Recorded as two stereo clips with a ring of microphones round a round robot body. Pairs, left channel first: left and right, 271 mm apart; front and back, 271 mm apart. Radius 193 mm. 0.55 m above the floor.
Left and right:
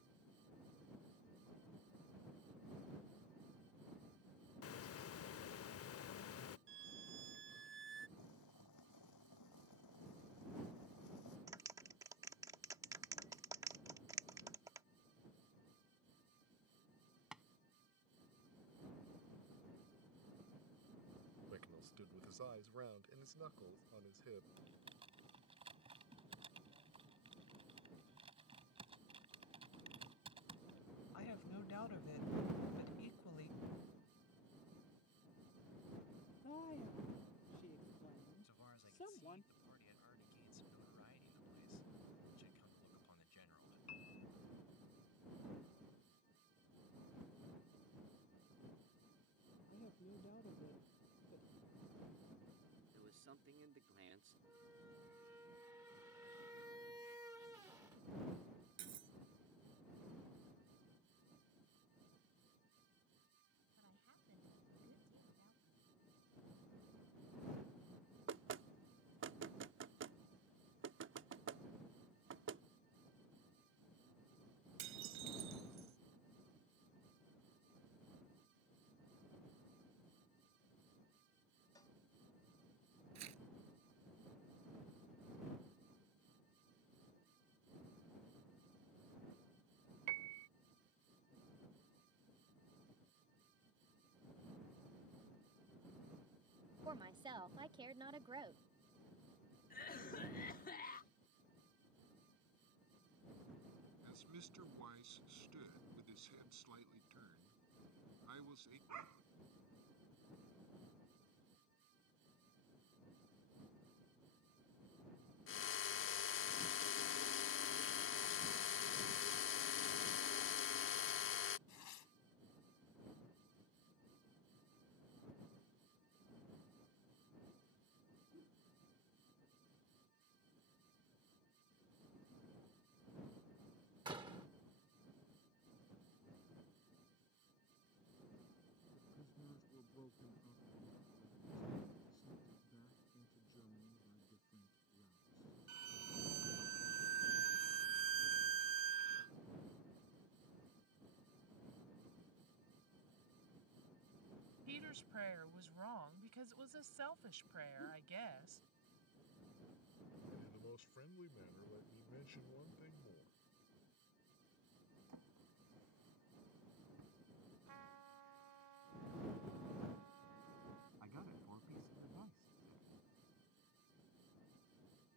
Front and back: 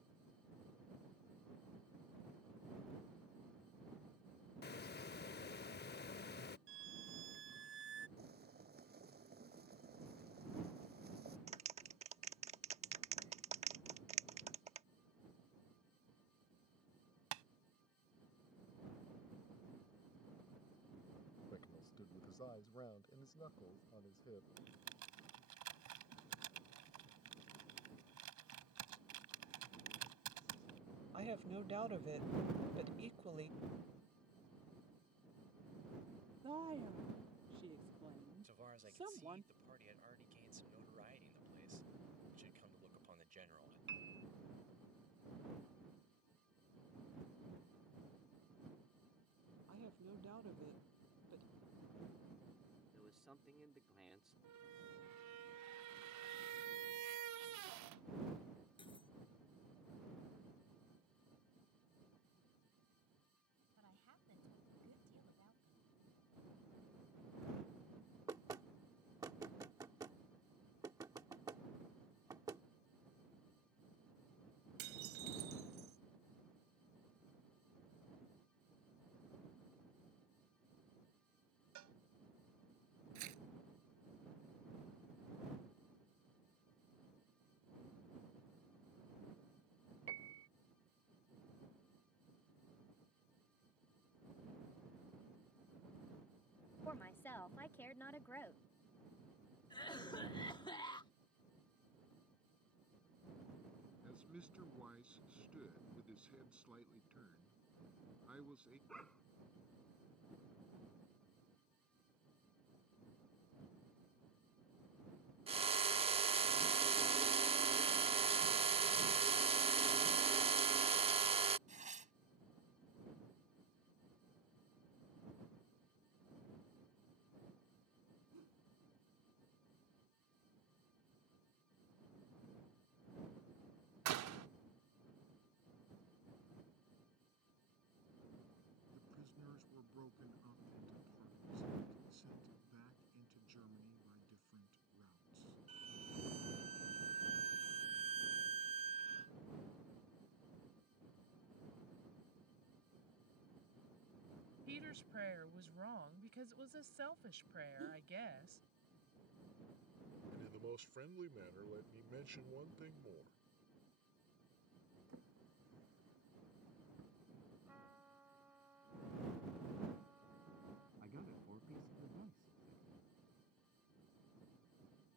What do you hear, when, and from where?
4.6 s a hiss: 55° left
6.7 s a violin: 135° right
8.2 s boiling: 130° left
11.5 s a clap: 155° right
17.3 s tapping: straight behind
21.5 s a man speaking: 80° right
24.6 s typing on a keyboard: 165° right
31.1 s a woman speaking: 115° left
36.4 s a woman speaking: 125° left
38.4 s a man speaking: 120° left
43.9 s a piano: 140° left
49.7 s a woman speaking: 160° left
52.9 s a man speaking: 95° right
54.4 s a squeak: 170° right
58.8 s cutlery clinking: 75° right
63.8 s a woman speaking: 145° right
68.3 s knocking: 105° right
74.8 s dishes clattering: 130° right
81.8 s a cowbell: 170° left
83.2 s tearing paper: 140° right
90.1 s a piano: 105° right
96.8 s a woman speaking: 65° right
99.7 s a cough: 60° left
104.0 s a man speaking: 95° right
108.9 s a dog barking: 90° right
115.5 s a drill: 115° left
121.7 s tearing paper: 120° left
128.3 s a whoosh: 155° right
134.1 s a door slam: 165° right
138.9 s a man speaking: 170° left
145.7 s a violin: 105° right
154.7 s a woman speaking: 120° right
157.8 s a whoosh: 145° left
160.3 s a man speaking: 140° left
165.1 s a drawer: 120° right
167.7 s a trumpet: 95° right
171.0 s a man speaking: 110° right